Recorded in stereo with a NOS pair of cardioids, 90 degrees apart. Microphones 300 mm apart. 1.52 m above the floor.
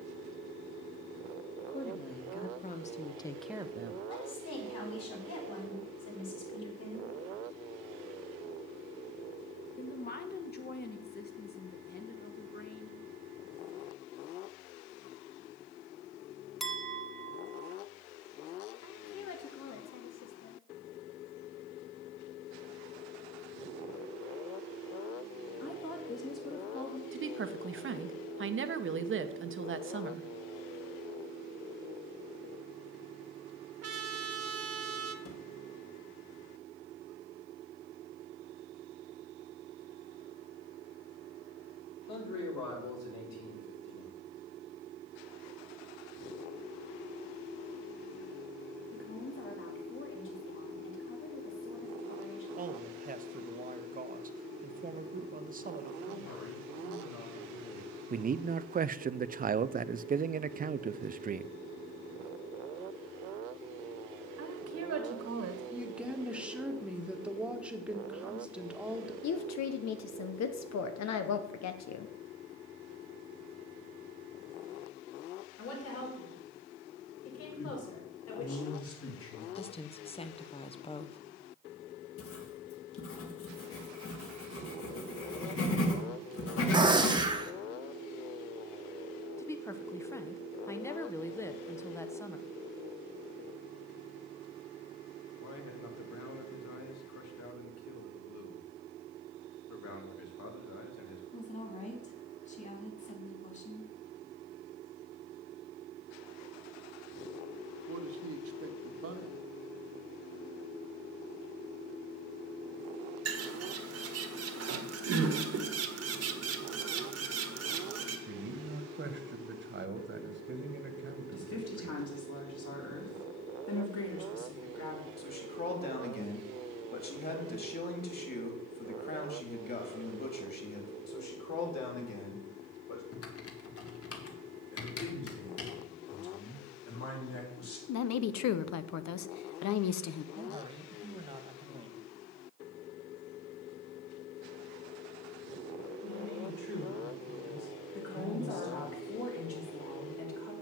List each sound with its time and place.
1.6 s a woman speaking: 35° left, 2.5 m; by 4.0 s 60° right, 0.6 m
4.1 s a woman speaking: 55° left, 4.5 m
9.8 s a woman speaking: 35° left, 1.8 m
16.6 s a clink: straight ahead, 1.6 m
18.8 s a woman speaking: 60° left, 1.8 m
25.6 s a woman speaking: 30° left, 2 m
27.1 s a woman speaking: 45° right, 1.1 m
33.8 s a trumpet: 60° right, 1.4 m
35.2 s a thud: 50° left, 2.5 m
42.1 s a man speaking: 65° left, 4.5 m
48.9 s a woman speaking: 45° left, 3 m
52.6 s a man speaking: 30° right, 1.1 m
56.0 s a man speaking: 65° left, 3 m
58.1 s a man speaking: 30° right, 0.5 m
64.4 s a woman speaking: 65° right, 1.8 m
65.7 s a woman speaking: 5° right, 1.6 m
69.2 s a woman speaking: 65° left, 0.9 m
75.6 s a woman speaking: 55° left, 4 m
77.6 s a man speaking: 50° left, 4 m
79.5 s a woman speaking: 20° left, 1.1 m
82.2 s writing: 50° left, 2.5 m
86.7 s a gunshot: 15° right, 1.4 m
89.4 s a woman speaking: 10° left, 1.0 m
95.4 s a man speaking: 60° left, 2.5 m
101.3 s a woman speaking: 25° left, 3 m
107.9 s a man speaking: 55° right, 1.5 m
113.2 s a bird: 55° right, 1.6 m
118.3 s a man speaking: 40° right, 1.7 m
121.3 s a woman speaking: 55° left, 4 m
125.2 s a man speaking: 35° left, 3.5 m
131.1 s a man speaking: 70° left, 4.5 m
133.1 s typing on a keyboard: 55° left, 2 m
134.7 s a man speaking: 50° left, 4.5 m
137.9 s a woman speaking: 70° left, 0.8 m
140.3 s a man speaking: 15° right, 1.8 m
146.0 s a woman speaking: 35° left, 4.5 m
147.9 s a woman speaking: 50° left, 3.5 m